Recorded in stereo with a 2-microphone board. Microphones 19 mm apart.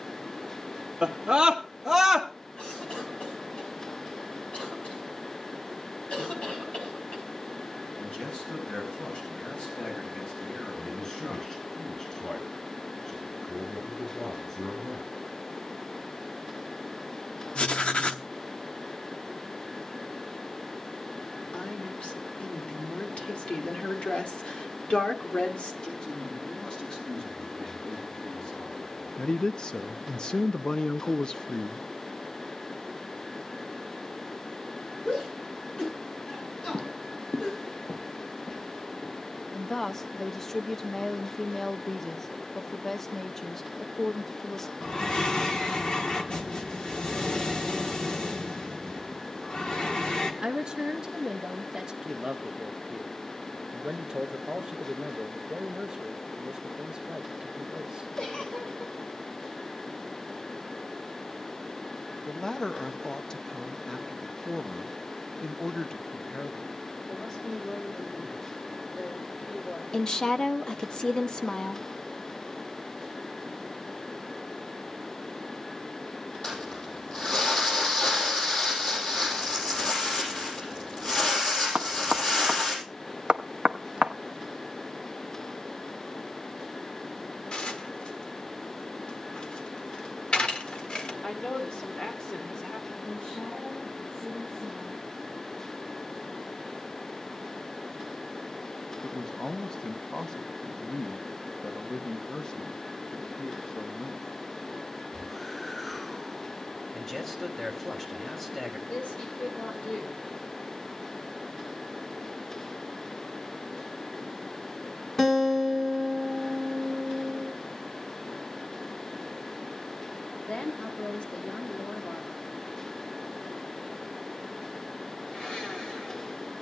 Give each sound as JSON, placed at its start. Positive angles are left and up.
{"t": 1.0, "sound": "a scream", "side_deg": -40, "distance_m": 1.5}
{"t": 2.6, "sound": "a cough", "side_deg": 85, "distance_m": 5.0}
{"t": 8.0, "sound": "a man speaking", "side_deg": 70, "distance_m": 4.0}
{"t": 10.7, "sound": "a man speaking", "side_deg": 30, "distance_m": 8.0}
{"t": 17.6, "sound": "writing", "side_deg": 70, "distance_m": 0.8}
{"t": 21.5, "sound": "a woman speaking", "side_deg": 75, "distance_m": 2.0}
{"t": 25.8, "sound": "a man speaking", "side_deg": 55, "distance_m": 7.5}
{"t": 29.2, "sound": "a man speaking", "side_deg": 45, "distance_m": 0.6}
{"t": 35.0, "sound": "a shout", "side_deg": 65, "distance_m": 9.5}
{"t": 36.7, "sound": "footsteps", "side_deg": 45, "distance_m": 1.3}
{"t": 39.5, "sound": "a woman speaking", "side_deg": 20, "distance_m": 0.5}
{"t": 44.8, "sound": "breathing", "side_deg": 45, "distance_m": 1.4}
{"t": 50.4, "sound": "a woman speaking", "side_deg": -30, "distance_m": 0.9}
{"t": 52.0, "sound": "a man speaking", "side_deg": -40, "distance_m": 0.5}
{"t": 58.2, "sound": "a giggle", "side_deg": 60, "distance_m": 3.0}
{"t": 62.2, "sound": "a man speaking", "side_deg": 35, "distance_m": 0.7}
{"t": 67.1, "sound": "a woman speaking", "side_deg": 40, "distance_m": 3.5}
{"t": 69.9, "sound": "a woman speaking", "side_deg": 40, "distance_m": 0.8}
{"t": 76.4, "sound": "crumpling", "side_deg": 50, "distance_m": 6.0}
{"t": 81.8, "sound": "knocking", "side_deg": -50, "distance_m": 0.7}
{"t": 87.5, "sound": "dishes clattering", "side_deg": 55, "distance_m": 1.4}
{"t": 91.2, "sound": "a woman speaking", "side_deg": 55, "distance_m": 2.0}
{"t": 93.0, "sound": "a woman speaking", "side_deg": 65, "distance_m": 6.5}
{"t": 99.0, "sound": "a man speaking", "side_deg": 35, "distance_m": 0.8}
{"t": 105.1, "sound": "a whoosh", "side_deg": 5, "distance_m": 2.5}
{"t": 106.9, "sound": "a man speaking", "side_deg": 20, "distance_m": 3.0}
{"t": 108.9, "sound": "a woman speaking", "side_deg": 75, "distance_m": 3.0}
{"t": 115.2, "sound": "a guitar", "side_deg": 20, "distance_m": 2.5}
{"t": 120.5, "sound": "a woman speaking", "side_deg": 60, "distance_m": 1.7}
{"t": 125.3, "sound": "a blender", "side_deg": 70, "distance_m": 2.5}